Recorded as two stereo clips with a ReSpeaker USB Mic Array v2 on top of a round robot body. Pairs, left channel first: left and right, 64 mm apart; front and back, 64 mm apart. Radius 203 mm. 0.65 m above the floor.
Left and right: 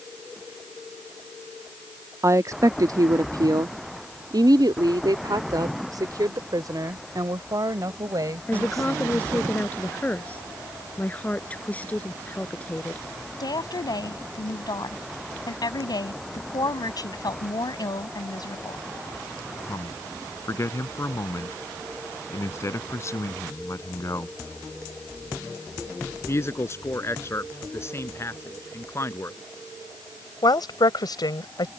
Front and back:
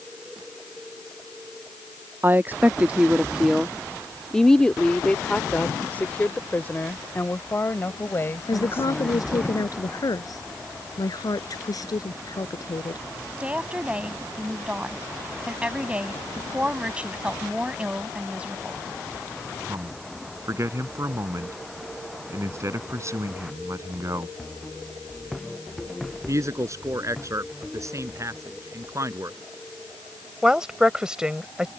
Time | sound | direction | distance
2.2 | a woman speaking | 125° right | ?
8.5 | a woman speaking | 25° left | ?
13.4 | a woman speaking | 105° left | ?
19.7 | a man speaking | 135° left | ?
26.3 | a woman speaking | 140° left | ?
30.4 | a woman speaking | 100° left | ?